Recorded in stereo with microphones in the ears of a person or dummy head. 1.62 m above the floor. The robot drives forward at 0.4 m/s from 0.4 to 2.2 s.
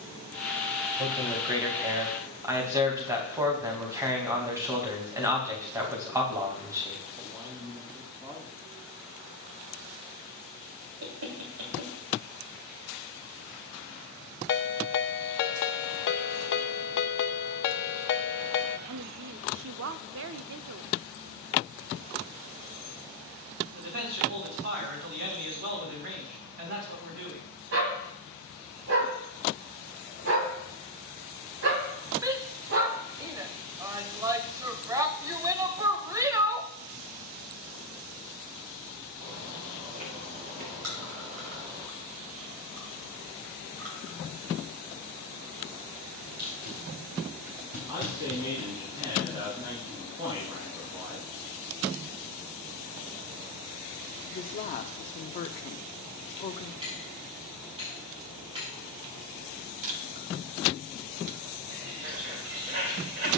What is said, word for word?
Looking with greater care, I observed that four of them were carrying on their shoulders an object that was oblong in shape. She walked very gingerly. The defense should hold its fire until the enemy is well within range, and that's what we're doing. I'd like to wrap you in a burrito! I'd say made in Japan about nineteen twenty, Rand replied. His laugh was from Bertram. Okay.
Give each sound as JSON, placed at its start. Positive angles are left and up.
{"t": 1.0, "sound": "a man speaking", "side_deg": -25, "distance_m": 1.9}
{"t": 7.2, "sound": "a man speaking", "side_deg": -15, "distance_m": 2.5}
{"t": 11.0, "sound": "knocking", "side_deg": -80, "distance_m": 2.5}
{"t": 14.5, "sound": "a ringtone", "side_deg": 55, "distance_m": 0.8}
{"t": 18.9, "sound": "a woman speaking", "side_deg": -70, "distance_m": 0.6}
{"t": 23.7, "sound": "a man speaking", "side_deg": -55, "distance_m": 4.0}
{"t": 27.7, "sound": "a dog barking", "side_deg": -60, "distance_m": 4.0}
{"t": 32.2, "sound": "a shout", "side_deg": -20, "distance_m": 1.2}
{"t": 39.2, "sound": "footsteps", "side_deg": -45, "distance_m": 5.0}
{"t": 40.8, "sound": "chewing", "side_deg": -85, "distance_m": 4.5}
{"t": 46.4, "sound": "tape being pulled", "side_deg": -55, "distance_m": 3.5}
{"t": 47.9, "sound": "a man speaking", "side_deg": -25, "distance_m": 3.0}
{"t": 54.3, "sound": "a woman speaking", "side_deg": 35, "distance_m": 0.6}
{"t": 56.8, "sound": "hammering", "side_deg": -35, "distance_m": 5.5}
{"t": 59.8, "sound": "a camera shutter", "side_deg": -35, "distance_m": 1.4}
{"t": 61.7, "sound": "a bird", "side_deg": -45, "distance_m": 1.9}